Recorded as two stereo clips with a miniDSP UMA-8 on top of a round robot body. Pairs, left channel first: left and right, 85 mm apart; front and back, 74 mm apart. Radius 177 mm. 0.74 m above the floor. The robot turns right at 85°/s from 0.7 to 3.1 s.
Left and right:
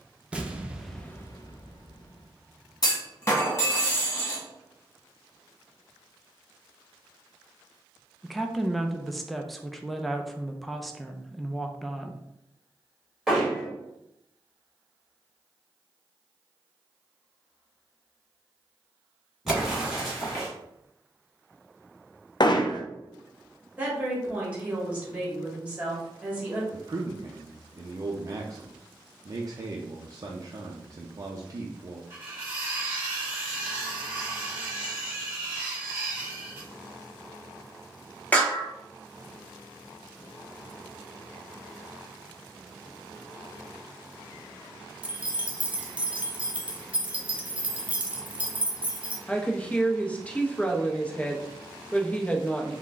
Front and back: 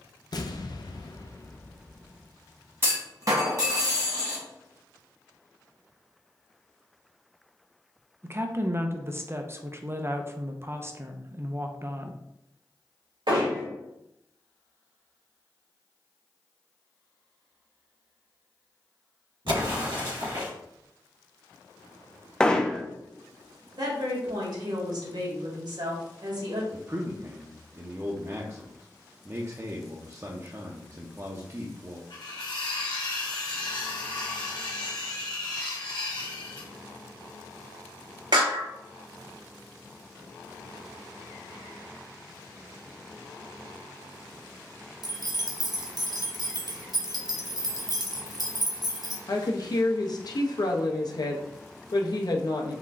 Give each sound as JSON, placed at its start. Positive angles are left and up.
{"t": 0.3, "sound": "an explosion", "azimuth_deg": -15, "distance_m": 0.6}
{"t": 2.8, "sound": "a clunk", "azimuth_deg": 125, "distance_m": 1.7}
{"t": 8.2, "sound": "a woman speaking", "azimuth_deg": 180, "distance_m": 0.6}
{"t": 13.3, "sound": "hammering", "azimuth_deg": -175, "distance_m": 1.6}
{"t": 19.4, "sound": "an explosion", "azimuth_deg": -175, "distance_m": 1.7}
{"t": 22.4, "sound": "hammering", "azimuth_deg": 75, "distance_m": 0.6}
{"t": 23.8, "sound": "a woman speaking", "azimuth_deg": -165, "distance_m": 1.6}
{"t": 26.7, "sound": "a man speaking", "azimuth_deg": -130, "distance_m": 0.6}
{"t": 32.1, "sound": "cutlery clinking", "azimuth_deg": -25, "distance_m": 1.4}
{"t": 38.3, "sound": "a clap", "azimuth_deg": 165, "distance_m": 1.2}
{"t": 45.0, "sound": "keys jangling", "azimuth_deg": -165, "distance_m": 0.8}
{"t": 49.3, "sound": "a woman speaking", "azimuth_deg": 15, "distance_m": 0.8}